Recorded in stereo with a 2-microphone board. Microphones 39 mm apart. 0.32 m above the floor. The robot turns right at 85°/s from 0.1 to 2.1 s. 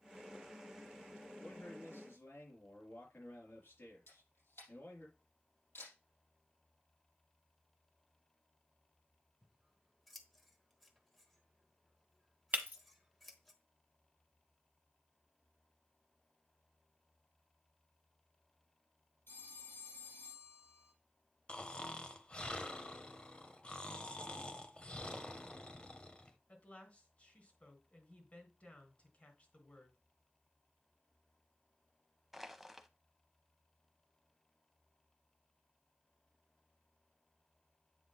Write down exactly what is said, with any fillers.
One heard Missus Langmore walking around upstairs. And I heard... At last she spoke, and he bent down to catch the word.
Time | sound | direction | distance
1.4 | a man speaking | 45° left | 5 m
4.1 | a camera shutter | 70° left (ahead or behind) | 4 m
9.4 | scissors | centre (ahead or behind) | 1.2 m
12.5 | breaking glass | 40° right (ahead or behind) | 1.1 m
19.3 | a phone ringing | 65° left (ahead or behind) | 5.5 m
21.5 | snoring | 25° left (ahead or behind) | 0.8 m
26.5 | a woman speaking | 35° left (ahead or behind) | 2.5 m
32.3 | crushing | 5° right (ahead or behind) | 0.6 m